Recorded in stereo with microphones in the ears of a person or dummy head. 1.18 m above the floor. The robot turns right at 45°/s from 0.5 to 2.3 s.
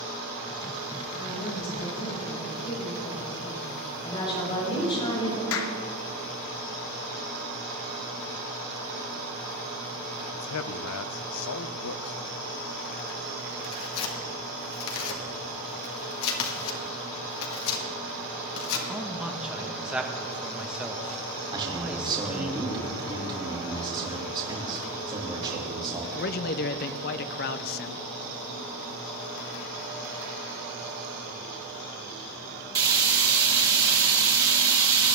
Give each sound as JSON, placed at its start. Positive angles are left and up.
{"t": 1.2, "sound": "a woman speaking", "azimuth_deg": 100, "distance_m": 5.5}
{"t": 5.5, "sound": "a clap", "side_deg": 70, "distance_m": 1.1}
{"t": 10.3, "sound": "a man speaking", "side_deg": 85, "distance_m": 0.5}
{"t": 13.6, "sound": "tearing paper", "side_deg": 75, "distance_m": 1.6}
{"t": 18.9, "sound": "a man speaking", "side_deg": -5, "distance_m": 1.2}
{"t": 21.5, "sound": "a man speaking", "side_deg": -25, "distance_m": 2.5}
{"t": 26.1, "sound": "a man speaking", "side_deg": 50, "distance_m": 0.6}
{"t": 32.8, "sound": "frying", "side_deg": -20, "distance_m": 1.8}